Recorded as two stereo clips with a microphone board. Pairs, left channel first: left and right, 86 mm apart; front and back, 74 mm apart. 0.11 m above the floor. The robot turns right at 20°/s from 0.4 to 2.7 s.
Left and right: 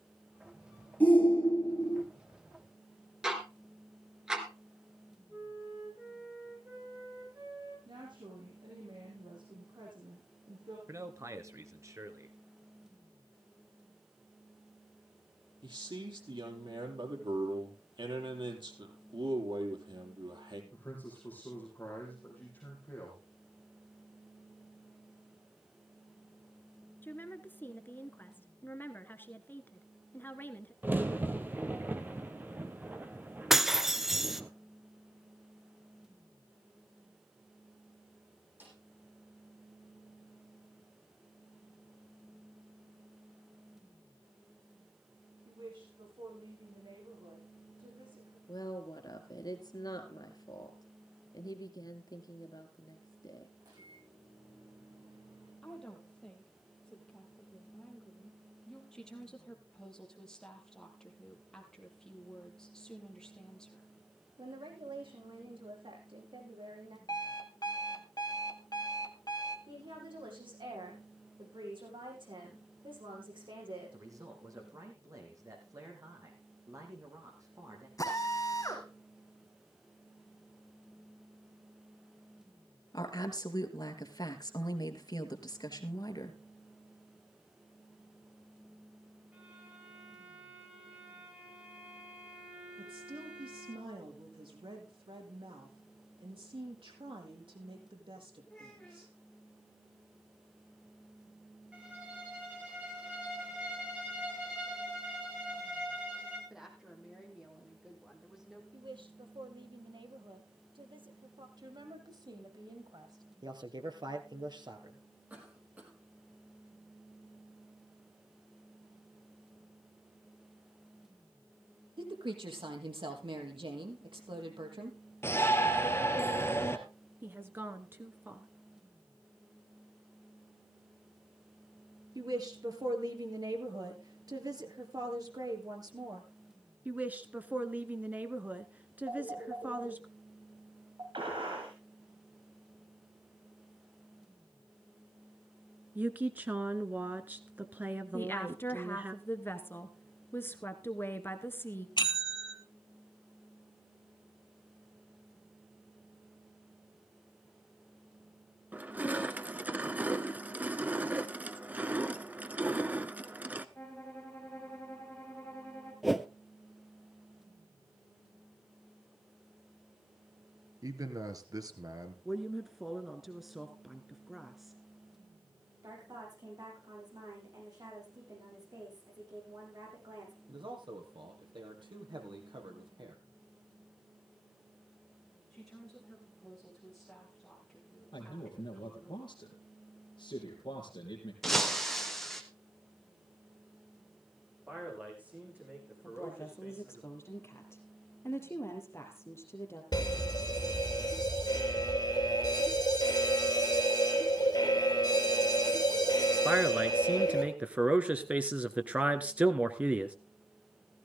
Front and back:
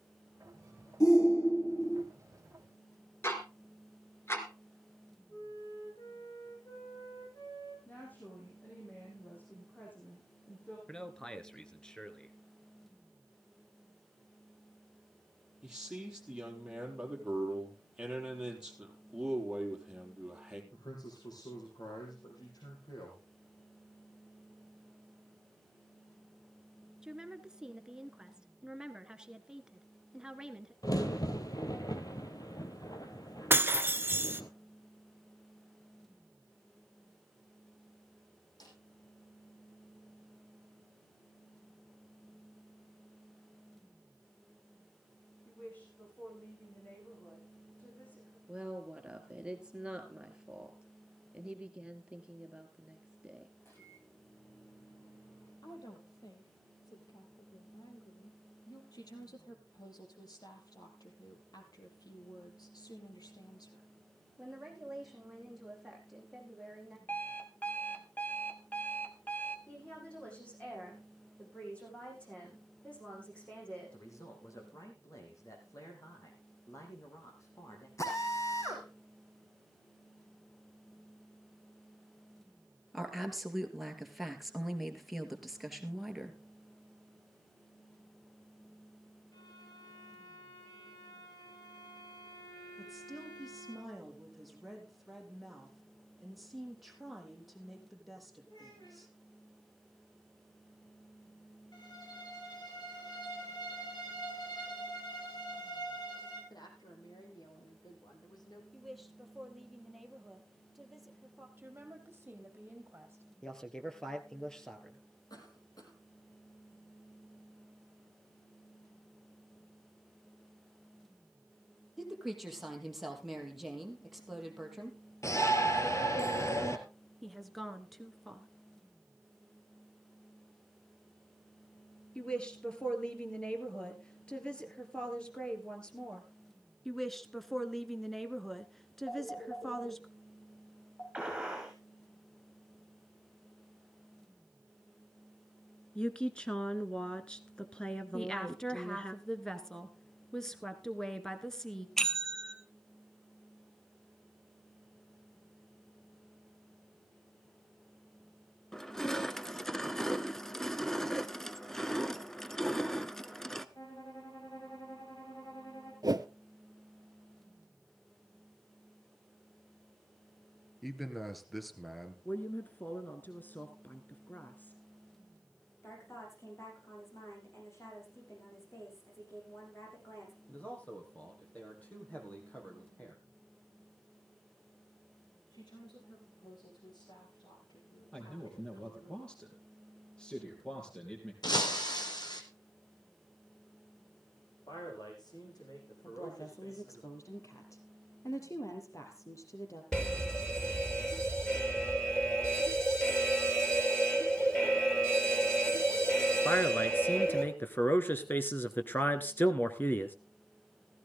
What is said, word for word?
Naturally, any man who has been president and built... For no pious reason, surely. He seized the young man by the girdle, and in an instant flew away with him to a hank. The princess was so surprised that she turned pale. She remembered the scene at the inquest, and remembered how she had fainted, and how Raymond had... Before leaving the neighborhood to visit her. Well, what of it? It's not my fault. And he began thinking about the next day. I don't think, said Catherine angrily. No. She turns with her proposal to a staff doctor who, after a few words, soon understands her. When the regulation went into effect in February next, he inhaled the delicious air. The breeze revived him. His lungs expanded. The result was a bright blaze that flared high, lighting the rocks far down. Our absolute lack of facts only made the field of discussion wider. But still he smiled with his red thread mouth and seemed trying to make the best of things. Before leaving the neighborhood to visit her father. She remembered the scene at the inquest. He also gave her five English sovereigns. Did the creature sign himself Mary Jane? Exploded Bertram. He has gone too far. He wished before leaving the neighborhood to visit her father's grave once more. He wished before leaving the neighborhood to visit her father's grave. Yuki-chan watched the play of the, the light. The after half of the vessel was swept away by the sea. Even as this man, William had fallen onto a soft bank of grass. Dark thoughts came back upon his mind, and the shadows deepened on his face as he gave one rapid glance. It is also a fault if they are too heavily covered with hair. She turns with her proposal to a staff doctor. I know of no other Boston. City of Boston, it may... Firelight seemed to make the ferocious... The vessel was exposed and cut, and the two ends fastened to the double. Firelight seemed to make the ferocious faces of the tribes still more hideous.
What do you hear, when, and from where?
1.0 s a shout: 20° left, 3.5 m; by 2.0 s 40° left, 3.5 m
3.2 s ticking: 15° right, 1.8 m
5.3 s a flute: 25° right, 9 m
7.8 s a woman speaking: 65° right, 5 m
10.9 s a man speaking: 75° right, 1.5 m
15.6 s a man speaking: 105° right, 3.5 m
20.7 s a man speaking: 20° left, 4.5 m
27.0 s a woman speaking: 115° left, 1.1 m
30.8 s a crack: 25° right, 1.2 m
33.5 s breaking glass: 170° right, 0.6 m
38.6 s a snare drum: 25° right, 5.5 m
45.5 s a woman speaking: 65° right, 7.5 m
48.5 s a woman speaking: 105° left, 2 m
53.6 s a microwave: 55° right, 9.5 m
55.6 s a woman speaking: 10° left, 4 m
58.9 s a woman speaking: 5° left, 3.5 m
64.4 s a woman speaking: 95° right, 5.5 m
67.1 s an alarm clock: 60° left, 1.3 m
69.7 s a woman speaking: 75° right, 8 m
73.9 s a man speaking: 40° right, 5 m
78.0 s a drill: 40° left, 4.5 m
82.9 s a woman speaking: 90° left, 2 m
89.3 s a violin: 15° right, 5 m
92.8 s a woman speaking: 90° right, 4.5 m
98.5 s a child speaking: 5° left, 8.5 m
101.7 s a violin: 15° right, 4.5 m
106.5 s a woman speaking: 5° right, 4 m
108.7 s a woman speaking: 90° right, 2.5 m
111.6 s a woman speaking: 120° right, 3.5 m
113.4 s a man speaking: 80° right, 2 m
115.3 s a cough: 20° right, 4.5 m
122.0 s a woman speaking: 95° right, 3.5 m
125.2 s a shout: 35° left, 2 m
127.2 s a woman speaking: 90° right, 1.3 m
132.2 s a woman speaking: 75° right, 2.5 m
136.8 s a woman speaking: 85° right, 1.1 m
139.1 s a phone ringing: 50° right, 6 m
141.1 s a gunshot: 100° right, 9.5 m
145.9 s a woman speaking: 55° right, 1.1 m
148.1 s a woman speaking: 75° left, 1.4 m
152.0 s a bell: 80° left, 1.1 m
158.7 s crushing: 75° right, 0.8 m
163.8 s a violin: 20° left, 7 m
166.0 s a whoosh: straight behind, 0.6 m
170.8 s a man speaking: 90° right, 1.7 m
172.2 s a woman speaking: 5° right, 1.1 m
175.8 s a woman speaking: 50° right, 8 m
180.5 s a man speaking: 70° right, 4 m
185.5 s a woman speaking: straight ahead, 8 m
188.1 s a man speaking: 75° left, 3 m
191.4 s breaking glass: 5° left, 1.7 m
194.7 s a man speaking: 20° right, 7 m
196.0 s a woman speaking: 35° left, 2.5 m
199.9 s a fire alarm: 75° left, 4 m
206.4 s a man speaking: 30° right, 1.2 m